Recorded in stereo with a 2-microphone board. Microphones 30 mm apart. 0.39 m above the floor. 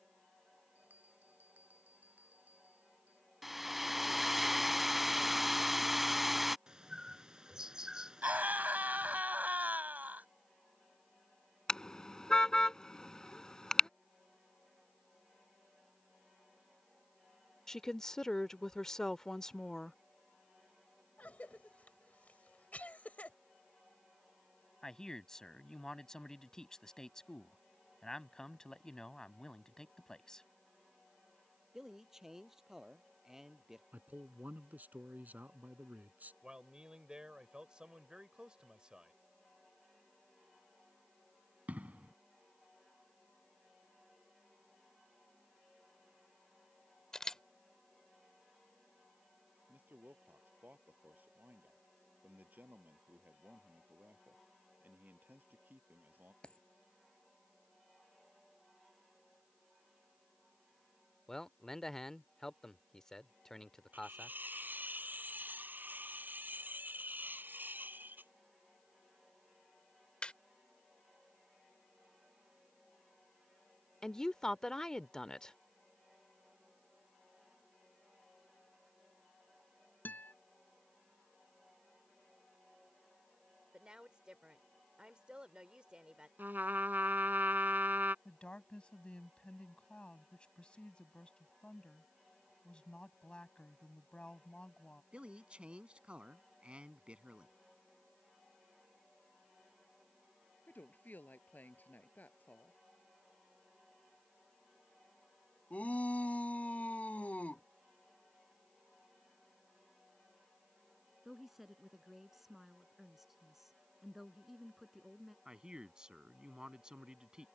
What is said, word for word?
She considered with herself once more. I heard, sir, you wanted somebody to teach the state school, and I'm come to let you know I'm willing to take the place. Billy changed color and bit. I pulled one of the stories out by the ribs. While kneeling there, I felt someone very close to my side. Mister Wilcox bought the horse at Wyandotte from the gentleman who had won him at the raffle, and he intends to keep him as long. Well, lend a hand, help them, he said, turning to the Cossack. And you thought that I had done it. But now it's different. I'm still of no use to anybody. The darkness of the impending cloud, which precedes a burst of thunder, was not blacker than the brow of Magua. Billy changed color and bit her lip. I don't feel like playing tonight, that's all. Ooh! Though he said it with a grave smile of earnestness, and though he even put the old man... I heard, sir, you wanted somebody to teach.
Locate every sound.
0.8 s a bell: 55° right (ahead or behind)
3.4 s a hair dryer: 10° right (ahead or behind)
6.7 s a bird: 25° right (ahead or behind)
8.2 s a scream: 60° right (ahead or behind)
11.7 s a car horn: 25° left (ahead or behind)
17.7 s a woman speaking: 15° left (ahead or behind)
21.2 s a cough: 55° left (ahead or behind)
24.8 s a man speaking: 15° left (ahead or behind)
31.7 s a man speaking: 10° right (ahead or behind)
33.9 s a man speaking: 60° right (ahead or behind)
36.4 s a man speaking: 30° right (ahead or behind)
41.7 s an explosion: 55° right (ahead or behind)
47.1 s a camera shutter: 20° left (ahead or behind)
49.7 s a man speaking: 70° right (ahead or behind)
56.4 s a dropped coin: 30° left (ahead or behind)
61.3 s a man speaking: 20° left (ahead or behind)
63.9 s cutlery clinking: 75° right (ahead or behind)
70.2 s laughter: 35° left (ahead or behind)
74.0 s a woman speaking: 20° left (ahead or behind)
80.0 s a guitar: 85° left
83.7 s a woman speaking: 30° right (ahead or behind)
86.4 s a trumpet: 75° right (ahead or behind)
88.2 s a woman speaking: 30° left (ahead or behind)
95.1 s a man speaking: 40° right (ahead or behind)
100.7 s a woman speaking: 60° left (ahead or behind)
105.7 s a shout: 50° left (ahead or behind)
111.2 s a woman speaking: 5° right (ahead or behind)
115.5 s a man speaking: 30° right (ahead or behind)